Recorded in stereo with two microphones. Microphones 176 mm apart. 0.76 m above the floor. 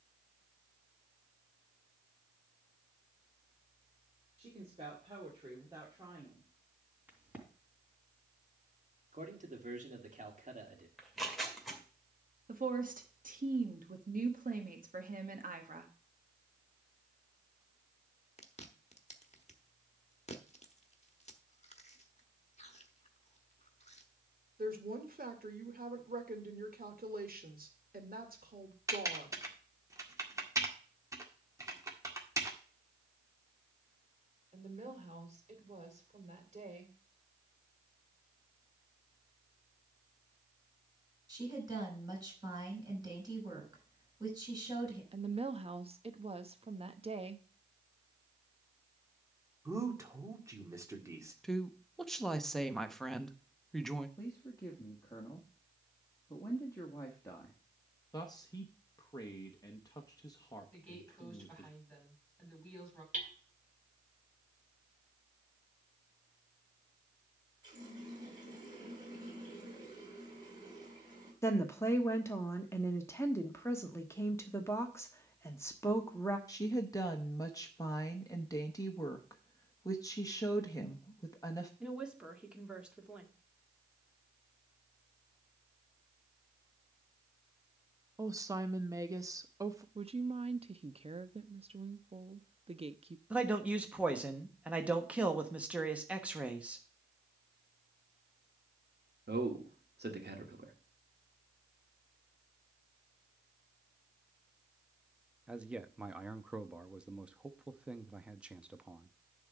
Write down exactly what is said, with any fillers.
She can spout poetry without trying. According to the version of the Calcutta edition, the forest teemed with new playmates for him and Ivra. There's one factor you haven't reckoned in your calculations, and that's called God. And the mill house it was from that day. She had done much fine and dainty work, which she showed him. And the mill house it was from that day. Who told you, Mister Deast? To, what shall I say, my friend? Rejoin. Please forgive me, Colonel, but when did your wife die? Thus he prayed and touched his harp. The gate closed behind them, and the wheels rocked. Then the play went on, and an attendant presently came to the box and spoke rap. She had done much fine and dainty work, which she showed him with unaff. In a whisper he conversed with Link. Oh, Simon Magus, oh, f- would you mind taking care of it, Mister Wingfold, the gatekeeper? But I don't use poison, and I don't kill with mysterious X-rays. Oh, said the caterpillar. As yet, my iron crowbar was the most hopeful thing that I had chanced upon.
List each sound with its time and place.
4.4 s a woman speaking: 40° right (ahead or behind), 2.5 m; by 6.5 s 15° right (ahead or behind), 2 m
7.1 s a crack: 10° right (ahead or behind), 3 m
9.1 s a man speaking: 45° right (ahead or behind), 2 m
11.0 s tearing paper: centre (ahead or behind), 2 m
12.5 s a woman speaking: 50° right (ahead or behind), 1.2 m
18.4 s chewing: 40° left (ahead or behind), 1.1 m
24.6 s a woman speaking: 55° right (ahead or behind), 1.9 m
28.9 s typing on a keyboard: 15° right (ahead or behind), 1.7 m
34.5 s a woman speaking: 40° right (ahead or behind), 2.5 m
41.3 s a woman speaking: 20° right (ahead or behind), 5.5 m
45.1 s a woman speaking: 35° right (ahead or behind), 0.9 m
49.6 s a man speaking: 15° right (ahead or behind), 1.7 m
51.4 s a woman speaking: centre (ahead or behind), 0.9 m
54.2 s a man speaking: 20° left (ahead or behind), 1.3 m
58.1 s a man speaking: 20° left (ahead or behind), 1.0 m
60.7 s a woman speaking: 5° left (ahead or behind), 6.5 m
63.1 s hammering: 50° right (ahead or behind), 1.9 m
67.6 s a running tap: 25° right (ahead or behind), 3.5 m
71.4 s a woman speaking: 15° left (ahead or behind), 1.1 m
76.5 s a woman speaking: 20° left (ahead or behind), 1.0 m
81.8 s a woman speaking: 5° right (ahead or behind), 1.7 m
88.2 s a woman speaking: 20° right (ahead or behind), 0.8 m
90.0 s a woman speaking: 35° right (ahead or behind), 0.6 m
93.3 s a man speaking: 10° right (ahead or behind), 1.2 m
99.3 s a man speaking: 70° right (ahead or behind), 1.7 m
105.5 s a man speaking: 5° right (ahead or behind), 0.7 m